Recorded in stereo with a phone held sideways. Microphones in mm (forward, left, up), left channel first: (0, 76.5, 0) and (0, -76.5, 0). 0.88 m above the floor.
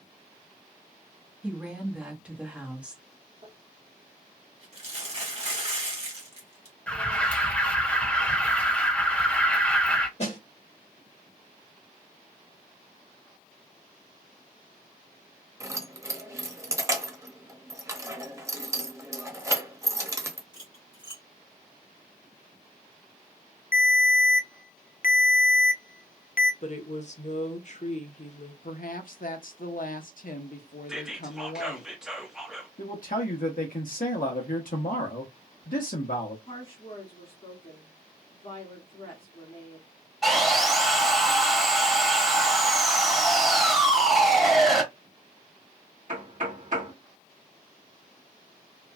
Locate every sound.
1.4 s a woman speaking: 10° right (ahead or behind), 0.9 m
3.4 s crumpling: 45° right (ahead or behind), 1.4 m
6.9 s an alarm: 10° left (ahead or behind), 0.6 m
10.2 s a snare drum: 45° left (ahead or behind), 1.5 m
15.6 s keys jangling: 20° right (ahead or behind), 0.5 m
20.5 s cutlery clinking: 60° right (ahead or behind), 1.2 m
23.7 s a ringtone: 65° left (ahead or behind), 0.5 m
26.6 s a woman speaking: 50° left (ahead or behind), 0.6 m
28.6 s a woman speaking: 65° left (ahead or behind), 0.6 m
30.9 s whispering: 5° right (ahead or behind), 0.8 m
32.8 s a man speaking: 65° left (ahead or behind), 0.8 m
36.5 s a woman speaking: 40° left (ahead or behind), 1.3 m
40.2 s sawing: centre (ahead or behind), 1.0 m
46.1 s knocking: 55° right (ahead or behind), 1.5 m